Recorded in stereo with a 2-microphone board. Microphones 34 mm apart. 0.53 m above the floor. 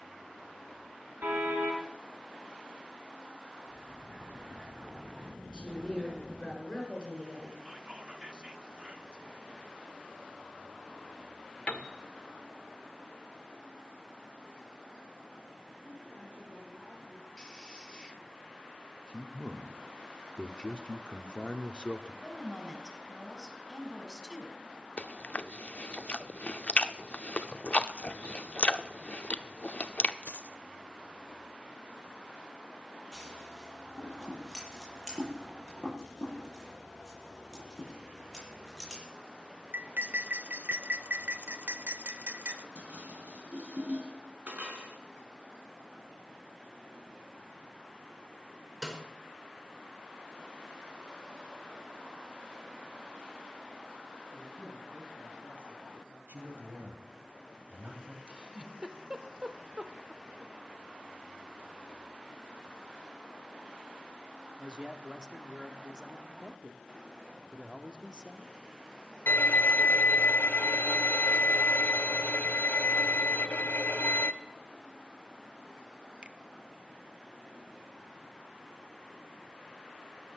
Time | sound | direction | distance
1.2 | a car horn | 80° right | 3 m
3.7 | a sliding door | 15° left (ahead or behind) | 8.5 m
5.5 | a woman speaking | 30° left (ahead or behind) | 8 m
7.7 | whispering | 35° right (ahead or behind) | 0.7 m
11.7 | a piano | 45° left (ahead or behind) | 1.3 m
15.8 | a woman speaking | 80° right | 7.5 m
17.4 | a man speaking | 30° left (ahead or behind) | 1.1 m
22.2 | a woman speaking | centre (ahead or behind) | 3.5 m
25.0 | chewing | 45° left (ahead or behind) | 0.7 m
30.2 | a dropped coin | 75° left (ahead or behind) | 0.9 m
33.1 | scissors | 5° left (ahead or behind) | 9.5 m
39.7 | cutlery clinking | 75° right (ahead or behind) | 0.9 m
42.8 | dishes clattering | 55° right (ahead or behind) | 3.5 m
48.8 | a snare drum | 10° right (ahead or behind) | 4.5 m
54.3 | a man speaking | 35° right (ahead or behind) | 8.5 m
56.3 | a man speaking | 75° right (ahead or behind) | 2.5 m
58.3 | a giggle | 35° right (ahead or behind) | 1.5 m
64.6 | a man speaking | 30° right (ahead or behind) | 1.1 m
69.3 | a violin | 85° left | 0.9 m
76.2 | a finger snap | 35° right (ahead or behind) | 0.8 m